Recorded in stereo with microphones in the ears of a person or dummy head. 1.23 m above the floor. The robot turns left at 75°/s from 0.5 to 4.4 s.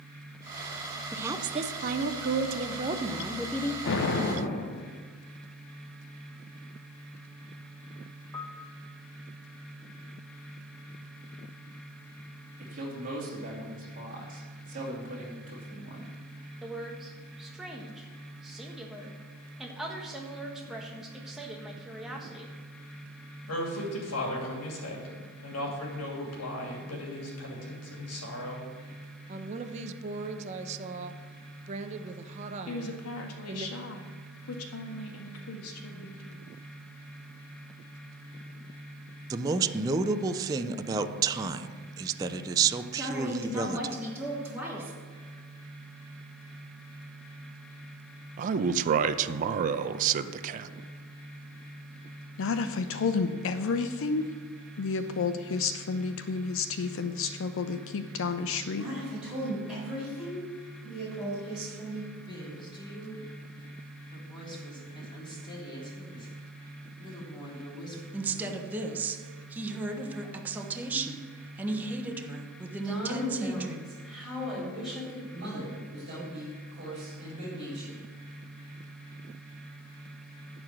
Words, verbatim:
Perhaps this final cruelty of Voldemort would be the... Killed most of them with his claws, seldom putting to anyone. The words strange, singular, and other similar expressions excited my curiosity. Her afflicted father hung his head and offered no reply but in his penitence and sorrow. On one of these boards I saw, branded with a hot iron. He was apparently shy, which only increased her beauty. The most notable thing about time is that it is so purely relative. I will try tomorrow, said the cat. Not if I told him everything? Leopold hissed from between his teeth in the struggle to keep down a shriek. Not if I told him everything? Leopold hissed from between. News to you? Her voice was as unsteady as his, little more than a whisper. Instead of this, he heard of her exaltation, and he hated her with an Don intense hatred. How I wish I could mother who's don't be coarse and good natured.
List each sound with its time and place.
1.1 s a woman speaking: 10° right, 0.6 m; by 3.8 s 155° left, 0.6 m
3.9 s an explosion: 80° left, 1.2 m; by 4.9 s 40° left, 1.2 m
8.3 s a piano: 20° left (ahead or behind), 0.9 m
12.6 s a man speaking: 40° right (ahead or behind), 2.5 m
16.6 s a woman speaking: 5° right (ahead or behind), 1.4 m
23.5 s a woman speaking: 80° left, 3 m
29.3 s a woman speaking: 35° right (ahead or behind), 0.9 m
32.7 s a woman speaking: 80° left, 1.5 m
39.3 s a man speaking: 20° right (ahead or behind), 0.5 m
43.0 s a woman speaking: 15° right (ahead or behind), 3 m
48.4 s a man speaking: 45° right (ahead or behind), 0.6 m
52.4 s a woman speaking: 65° left (ahead or behind), 0.7 m
58.8 s a woman speaking: 5° right (ahead or behind), 4.5 m
62.1 s a woman speaking: 20° left (ahead or behind), 3.5 m
68.1 s a woman speaking: 10° right (ahead or behind), 1.3 m
72.8 s a woman speaking: centre (ahead or behind), 5 m
75.3 s a man speaking: 45° right (ahead or behind), 3.5 m